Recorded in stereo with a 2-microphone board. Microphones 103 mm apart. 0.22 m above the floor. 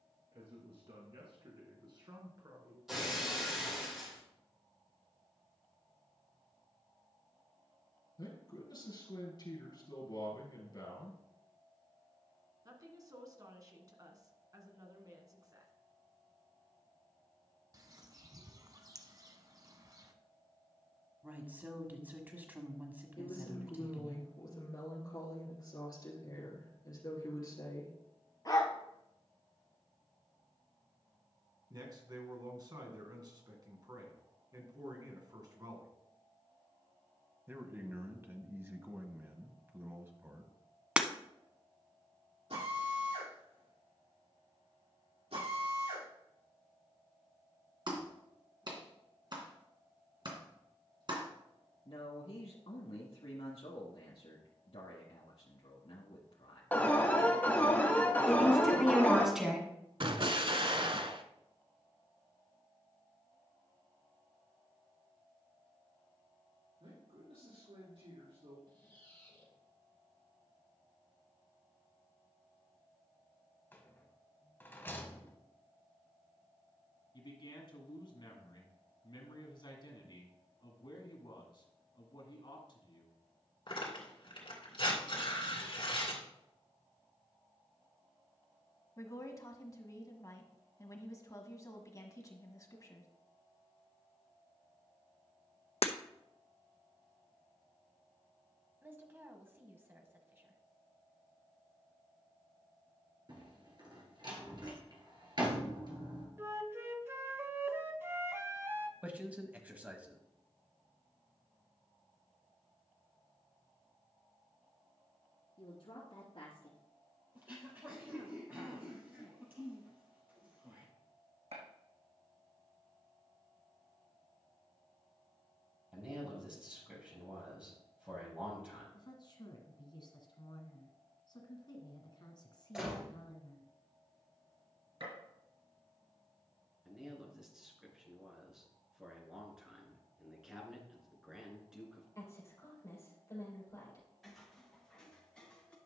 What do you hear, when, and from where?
0.3 s a man speaking: 60° right (ahead or behind), 2.0 m; by 2.8 s 35° right (ahead or behind), 2 m
2.9 s breaking glass: 5° right (ahead or behind), 3.5 m
8.2 s a man speaking: 40° left (ahead or behind), 4 m
12.7 s a woman speaking: 35° right (ahead or behind), 1.7 m
17.7 s a bird: 40° right (ahead or behind), 0.9 m
21.2 s a woman speaking: 15° right (ahead or behind), 1.3 m
23.2 s a woman speaking: 40° left (ahead or behind), 3.5 m
28.4 s a dog barking: 40° left (ahead or behind), 1.9 m
31.7 s a man speaking: 40° right (ahead or behind), 2.5 m
37.5 s a man speaking: 20° right (ahead or behind), 1.0 m
41.0 s breaking glass: 10° right (ahead or behind), 0.7 m
42.5 s a drill: 80° right, 5 m
47.9 s a clap: 50° right (ahead or behind), 2 m
51.9 s a man speaking: 60° left (ahead or behind), 1.7 m
56.7 s an alarm: 20° left (ahead or behind), 1.4 m
58.3 s a woman speaking: 5° right (ahead or behind), 2 m
60.0 s an explosion: 55° right (ahead or behind), 0.7 m
66.8 s a man speaking: 65° right (ahead or behind), 3.5 m
68.7 s a squeak: 20° left (ahead or behind), 4.5 m
73.7 s a rattle: 20° left (ahead or behind), 1.2 m
77.1 s a man speaking: 50° left (ahead or behind), 2 m
83.7 s tearing paper: 60° left (ahead or behind), 2.5 m
89.0 s a woman speaking: 35° left (ahead or behind), 1.5 m
95.8 s breaking glass: 80° left, 0.8 m
98.8 s a woman speaking: 20° right (ahead or behind), 1.2 m
103.3 s a door slam: 45° right (ahead or behind), 2.5 m
106.4 s a flute: 25° right (ahead or behind), 0.6 m
109.0 s a man speaking: 15° right (ahead or behind), 1.1 m
115.6 s a woman speaking: 60° left (ahead or behind), 2.5 m
117.3 s throat clearing: 20° right (ahead or behind), 3.5 m
121.5 s a gunshot: 90° right, 2.5 m
125.9 s a man speaking: 10° right (ahead or behind), 4.5 m
128.9 s a woman speaking: 45° left (ahead or behind), 2.0 m
132.7 s a gunshot: 5° right (ahead or behind), 4 m
135.0 s a gunshot: 60° right (ahead or behind), 3 m
136.8 s a man speaking: 5° right (ahead or behind), 3 m
142.2 s a woman speaking: 30° left (ahead or behind), 4.5 m
144.2 s footsteps: centre (ahead or behind), 3 m; by 145.8 s 10° left (ahead or behind), 4.5 m